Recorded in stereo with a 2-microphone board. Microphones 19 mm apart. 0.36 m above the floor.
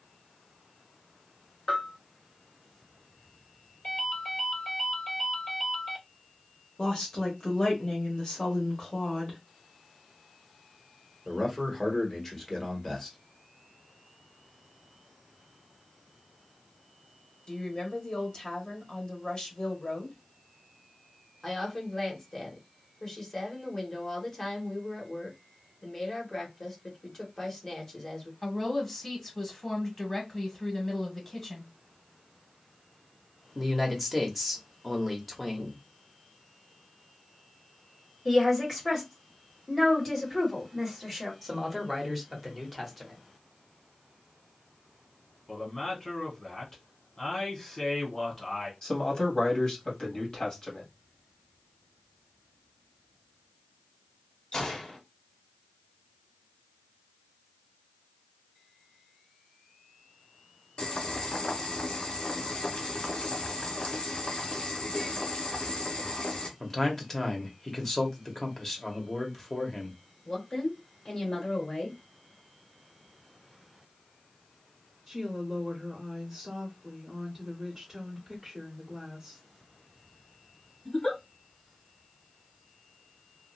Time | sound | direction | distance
1.7 | a bell | 35° left (ahead or behind) | 1.4 m
3.8 | a ringtone | 45° left (ahead or behind) | 1.9 m
6.8 | a woman speaking | 40° left (ahead or behind) | 1.2 m
11.2 | a man speaking | 25° left (ahead or behind) | 1.3 m
17.5 | a woman speaking | 45° left (ahead or behind) | 1.1 m
21.4 | a woman speaking | 25° left (ahead or behind) | 1.3 m
28.4 | a woman speaking | 20° left (ahead or behind) | 1.1 m
33.5 | a man speaking | 5° left (ahead or behind) | 1.0 m
38.2 | a woman speaking | 15° left (ahead or behind) | 1.9 m
41.4 | a man speaking | 5° left (ahead or behind) | 1.2 m
45.5 | a man speaking | 25° left (ahead or behind) | 1.5 m
48.8 | a man speaking | 45° left (ahead or behind) | 1.7 m
54.5 | a gunshot | 60° left (ahead or behind) | 1.6 m
60.8 | boiling | 70° left (ahead or behind) | 1.0 m
66.6 | a man speaking | 25° left (ahead or behind) | 1.0 m
70.2 | a woman speaking | 50° left (ahead or behind) | 1.6 m
75.1 | a woman speaking | 5° right (ahead or behind) | 1.4 m
80.8 | a giggle | 30° left (ahead or behind) | 1.2 m